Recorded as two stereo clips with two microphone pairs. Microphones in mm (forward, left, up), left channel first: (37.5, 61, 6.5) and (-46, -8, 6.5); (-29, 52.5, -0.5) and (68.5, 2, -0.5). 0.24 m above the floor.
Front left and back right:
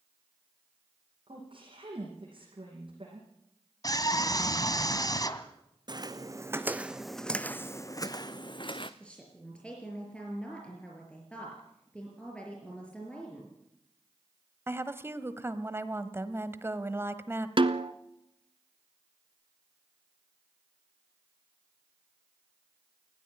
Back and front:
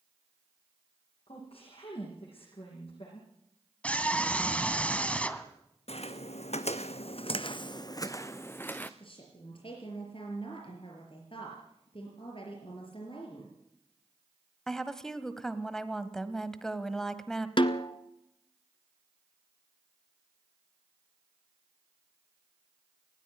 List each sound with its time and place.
1.3 s a woman speaking: 175° right, 9 m
3.8 s a scream: 75° left, 2.5 m
5.9 s footsteps: 170° left, 1.2 m; by 8.9 s 75° left, 1.5 m
9.0 s a woman speaking: 120° left, 5 m
14.7 s a woman speaking: 130° right, 1.3 m
17.6 s a snare drum: 175° right, 1.1 m